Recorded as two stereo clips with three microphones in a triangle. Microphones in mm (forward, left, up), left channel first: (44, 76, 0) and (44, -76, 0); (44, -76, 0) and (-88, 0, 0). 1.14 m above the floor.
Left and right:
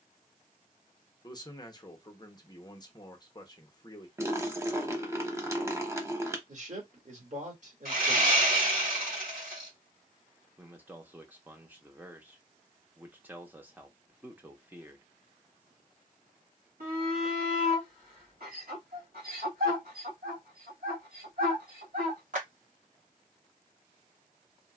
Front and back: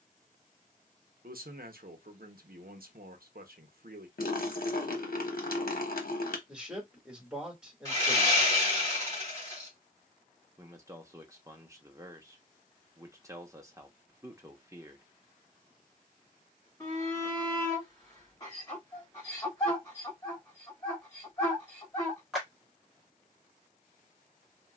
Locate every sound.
1.2 s a man speaking: 150° left, 0.8 m
4.2 s a splash: 15° right, 0.9 m
6.5 s a man speaking: 125° right, 2 m
7.8 s sawing: 95° right, 2.5 m
10.6 s a man speaking: 155° right, 0.8 m
16.8 s a shout: 100° right, 2 m
22.3 s a clap: 120° right, 2 m